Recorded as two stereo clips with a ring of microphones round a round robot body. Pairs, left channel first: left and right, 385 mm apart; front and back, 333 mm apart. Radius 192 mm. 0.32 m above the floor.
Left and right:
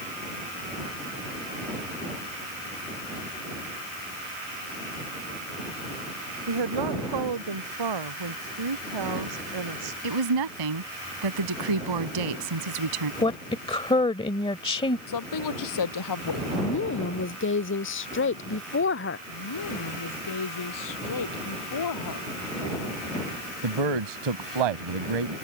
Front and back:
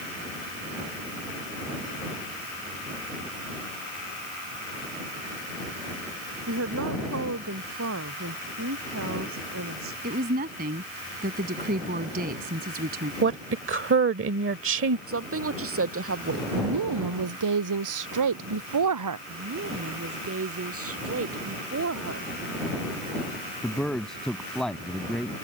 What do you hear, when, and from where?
6.5 s a woman speaking: 120° right
10.0 s a woman speaking: 115° right
13.2 s a woman speaking: 160° left
15.1 s a woman speaking: 130° left
16.5 s a woman speaking: 150° left
19.3 s a woman speaking: 135° left
23.6 s a man speaking: 90° right